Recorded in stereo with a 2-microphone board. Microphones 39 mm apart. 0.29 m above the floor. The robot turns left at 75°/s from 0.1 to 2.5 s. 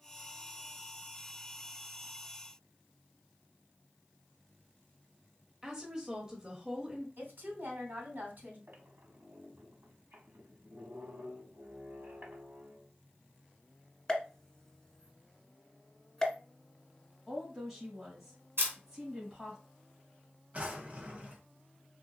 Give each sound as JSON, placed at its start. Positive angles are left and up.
{"t": 5.6, "sound": "a woman speaking", "side_deg": -15, "distance_m": 1.0}
{"t": 7.2, "sound": "a woman speaking", "side_deg": -55, "distance_m": 2.5}
{"t": 8.7, "sound": "a squeak", "side_deg": -65, "distance_m": 1.0}
{"t": 14.1, "sound": "a pop", "side_deg": 10, "distance_m": 0.7}
{"t": 17.3, "sound": "a woman speaking", "side_deg": -5, "distance_m": 2.0}
{"t": 18.6, "sound": "a camera shutter", "side_deg": -60, "distance_m": 1.8}
{"t": 20.5, "sound": "a drawer", "side_deg": -40, "distance_m": 1.1}